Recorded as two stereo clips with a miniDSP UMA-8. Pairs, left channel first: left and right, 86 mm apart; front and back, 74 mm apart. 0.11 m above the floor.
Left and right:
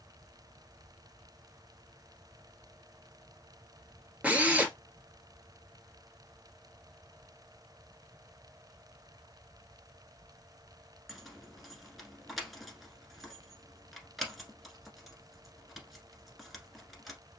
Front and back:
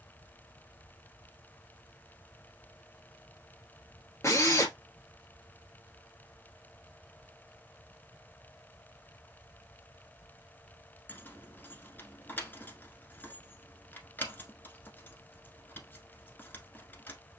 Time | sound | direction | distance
4.2 | a drill | 25° right | 1.4 m
11.1 | keys jangling | straight ahead | 1.2 m